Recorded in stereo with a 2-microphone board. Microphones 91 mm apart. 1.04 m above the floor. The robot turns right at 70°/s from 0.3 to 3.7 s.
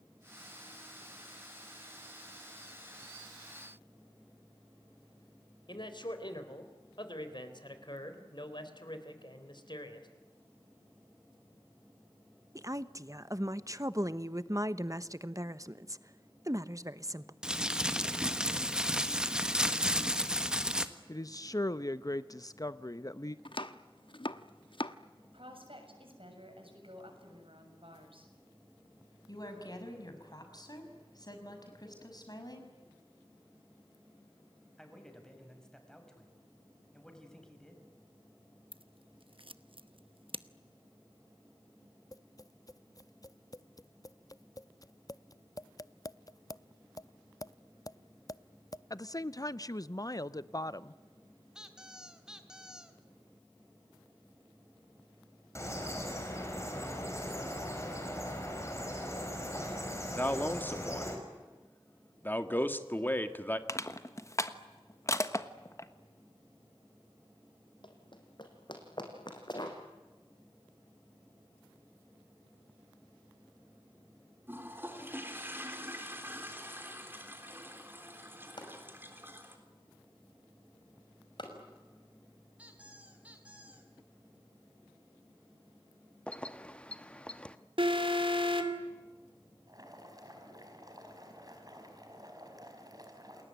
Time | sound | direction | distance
5.7 | a man speaking | 55° left (ahead or behind) | 3.5 m
12.6 | a woman speaking | 35° right (ahead or behind) | 1.0 m
17.4 | crumpling | 10° right (ahead or behind) | 1.5 m
21.1 | a woman speaking | 40° left (ahead or behind) | 0.7 m
23.4 | chopping | 65° left (ahead or behind) | 1.0 m
25.2 | a woman speaking | 75° right (ahead or behind) | 7.5 m
29.3 | a woman speaking | 45° left (ahead or behind) | 6 m
34.8 | a man speaking | 5° left (ahead or behind) | 5.5 m
38.7 | scissors | 70° right (ahead or behind) | 0.8 m
42.1 | tapping | 40° left (ahead or behind) | 0.5 m
48.9 | a woman speaking | 40° left (ahead or behind) | 0.6 m
51.5 | a squeak | 5° right (ahead or behind) | 2.5 m
55.5 | a bird | 30° left (ahead or behind) | 6 m
60.2 | a man speaking | 20° left (ahead or behind) | 1.7 m
63.7 | crushing | 35° left (ahead or behind) | 1.3 m
67.8 | running footsteps | 60° left (ahead or behind) | 3.5 m
74.5 | a toilet flushing | 25° right (ahead or behind) | 3.5 m
78.6 | chopping | 55° left (ahead or behind) | 6 m
82.6 | a squeak | 15° right (ahead or behind) | 5 m
86.3 | keys jangling | 15° left (ahead or behind) | 1.1 m
87.8 | an alarm | 75° right (ahead or behind) | 2.5 m
89.7 | boiling | 45° right (ahead or behind) | 4.5 m